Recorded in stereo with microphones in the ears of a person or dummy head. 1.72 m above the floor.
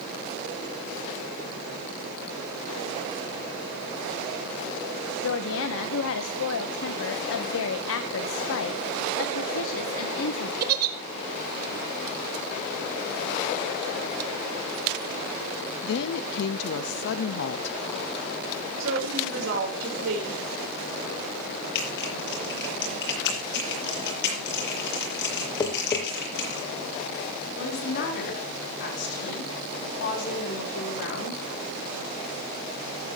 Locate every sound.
5.2 s a woman speaking: 75° left (ahead or behind), 1.4 m
10.6 s a giggle: 55° right (ahead or behind), 1.7 m
15.8 s a woman speaking: 65° left (ahead or behind), 0.5 m
18.8 s a woman speaking: 65° right (ahead or behind), 6 m
21.8 s typing on a keyboard: 60° left (ahead or behind), 6.5 m
25.6 s tapping: 15° left (ahead or behind), 2.5 m
27.6 s a woman speaking: 55° left (ahead or behind), 5 m